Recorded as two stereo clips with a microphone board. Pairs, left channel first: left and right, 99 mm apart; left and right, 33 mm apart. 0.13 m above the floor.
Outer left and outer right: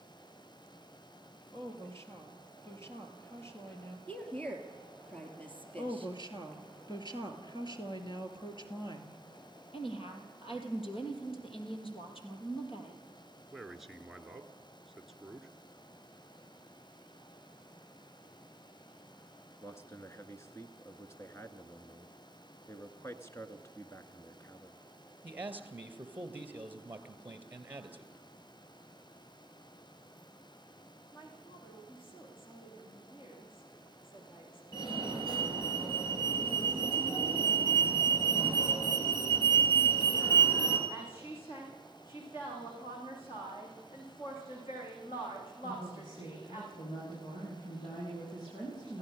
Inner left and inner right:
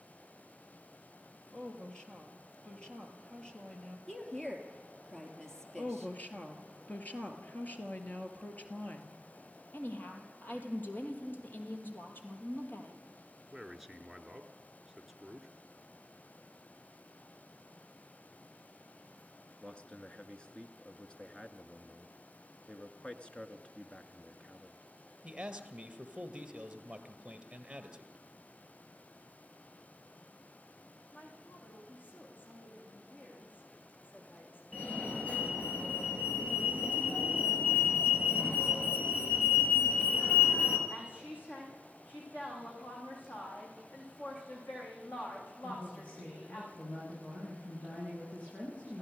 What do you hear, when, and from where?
1.5 s a woman speaking: 25° left (ahead or behind), 3.5 m
4.1 s a woman speaking: 15° left (ahead or behind), 3 m
5.8 s a woman speaking: 50° left (ahead or behind), 2 m
9.7 s a woman speaking: 70° left (ahead or behind), 4 m
13.5 s a man speaking: 5° right (ahead or behind), 1.6 m
19.6 s a man speaking: 30° left (ahead or behind), 1.4 m
25.2 s a man speaking: 20° right (ahead or behind), 2 m
31.1 s a woman speaking: 60° left (ahead or behind), 7 m
34.7 s a fire alarm: 45° left (ahead or behind), 4 m
40.9 s a woman speaking: 65° left (ahead or behind), 9 m
45.6 s a woman speaking: 50° left (ahead or behind), 10 m